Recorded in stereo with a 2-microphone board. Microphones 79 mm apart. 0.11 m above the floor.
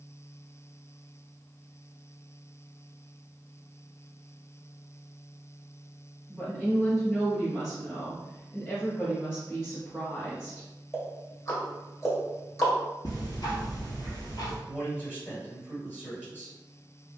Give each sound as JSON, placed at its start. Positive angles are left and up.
{"t": 6.3, "sound": "a woman speaking", "side_deg": 30, "distance_m": 2.0}
{"t": 10.9, "sound": "ticking", "side_deg": 35, "distance_m": 1.4}
{"t": 13.1, "sound": "ticking", "side_deg": 60, "distance_m": 1.3}
{"t": 14.7, "sound": "a man speaking", "side_deg": 25, "distance_m": 1.7}